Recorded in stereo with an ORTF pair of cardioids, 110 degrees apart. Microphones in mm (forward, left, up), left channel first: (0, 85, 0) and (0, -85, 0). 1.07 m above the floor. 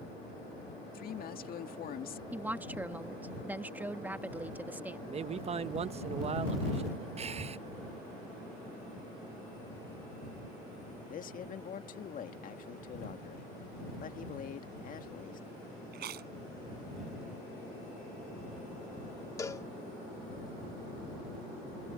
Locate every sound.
0.9 s a woman speaking: 55° left
2.3 s a woman speaking: 10° right
5.1 s a man speaking: 35° right
7.2 s breathing: 35° right
11.1 s a man speaking: 50° left
15.9 s chewing: 65° right
19.4 s a cowbell: 20° left